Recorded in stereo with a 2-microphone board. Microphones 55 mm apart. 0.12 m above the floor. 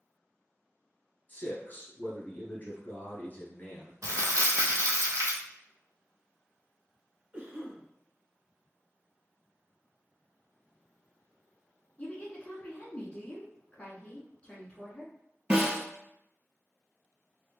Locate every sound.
1.3 s a man speaking: 35° left (ahead or behind), 1.9 m
4.0 s crumpling: 70° right (ahead or behind), 0.7 m
7.3 s a cough: 30° right (ahead or behind), 1.6 m
12.0 s a woman speaking: 20° left (ahead or behind), 1.1 m
15.5 s a snare drum: 25° right (ahead or behind), 0.9 m